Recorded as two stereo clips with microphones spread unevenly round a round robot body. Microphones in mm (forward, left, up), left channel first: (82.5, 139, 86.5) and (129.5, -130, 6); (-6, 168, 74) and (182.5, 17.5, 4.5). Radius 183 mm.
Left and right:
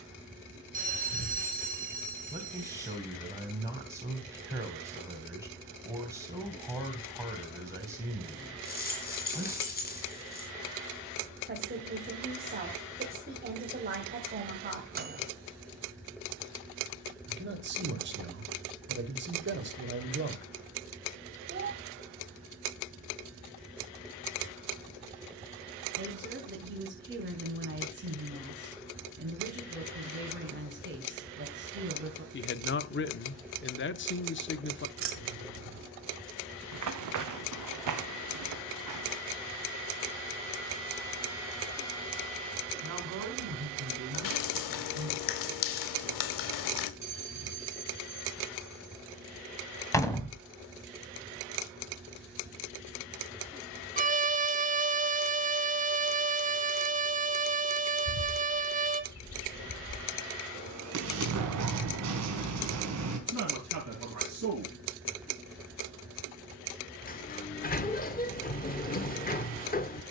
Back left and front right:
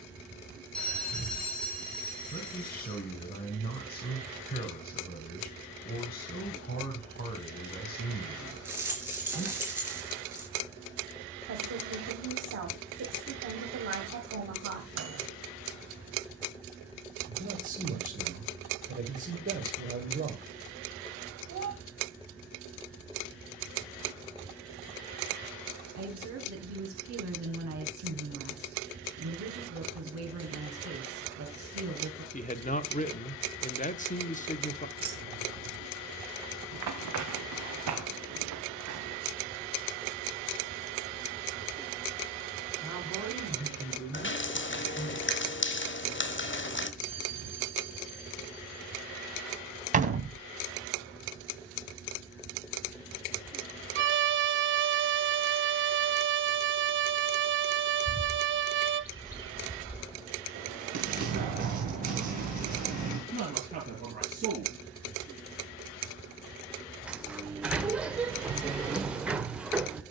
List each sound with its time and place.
0.7 s a bell: 120° right, 2.5 m
2.3 s a man speaking: 150° right, 2 m
8.7 s a rattle: 40° left, 4 m
11.5 s a woman speaking: 35° right, 3 m
14.9 s a microwave: 35° right, 2 m
17.3 s a man speaking: 75° right, 2.5 m
21.5 s a child speaking: 40° right, 1.6 m
25.9 s a woman speaking: 40° right, 4.5 m
32.3 s a man speaking: 90° left, 0.8 m
35.0 s keys jangling: 100° right, 1.6 m
36.7 s running footsteps: 55° right, 2 m; by 39.2 s 90° right, 2.5 m
42.8 s a man speaking: 125° right, 4 m
44.1 s dripping: 95° left, 1.3 m
47.0 s a bell: 65° right, 3.5 m
49.9 s a door slam: 15° left, 2.0 m
54.0 s a violin: 30° right, 1.1 m
58.1 s a bird: 65° left, 3 m
60.5 s an explosion: 95° right, 4 m
63.3 s a man speaking: 105° right, 6 m
67.0 s a sliding door: 35° left, 1.2 m